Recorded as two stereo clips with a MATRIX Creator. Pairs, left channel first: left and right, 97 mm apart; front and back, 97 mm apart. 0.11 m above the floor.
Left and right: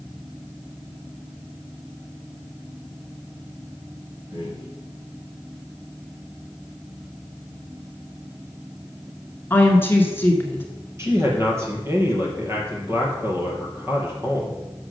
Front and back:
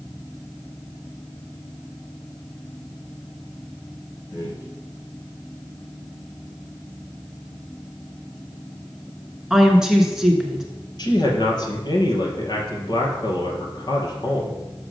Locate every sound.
4.3 s a man speaking: 55° right, 5 m
9.5 s a woman speaking: 105° left, 1.1 m
11.0 s a man speaking: 30° right, 2 m